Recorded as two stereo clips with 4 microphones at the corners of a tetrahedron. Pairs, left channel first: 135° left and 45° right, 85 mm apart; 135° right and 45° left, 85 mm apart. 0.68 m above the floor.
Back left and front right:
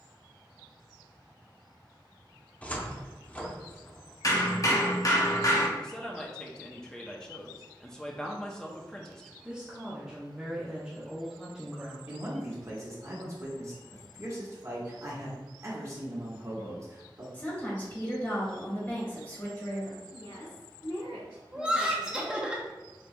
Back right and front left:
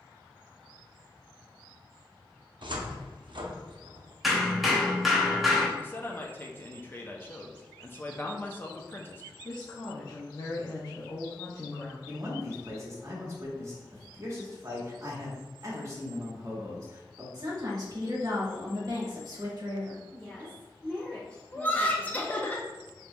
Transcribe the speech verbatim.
I said I might take to any trade I chose, and so I bound myself apprenticed. This cottage on the very edge of old hunting ground. In one of these places, I once witnessed the fiercest fight I have ever seen among hobos. Oh. Sometimes Peter dawdled on the banks of Swift River. Yes, marriage. What?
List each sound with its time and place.
2.6 s a cupboard door: 60° left, 0.6 m
4.2 s hammering: 130° left, 0.7 m
5.8 s a man speaking: 155° right, 0.5 m
9.4 s a woman speaking: 125° right, 0.7 m
12.1 s a man speaking: straight ahead, 1.2 m
17.3 s a woman speaking: 70° left, 1.0 m
20.1 s a woman speaking: 150° left, 1.2 m
21.5 s laughter: 100° right, 0.6 m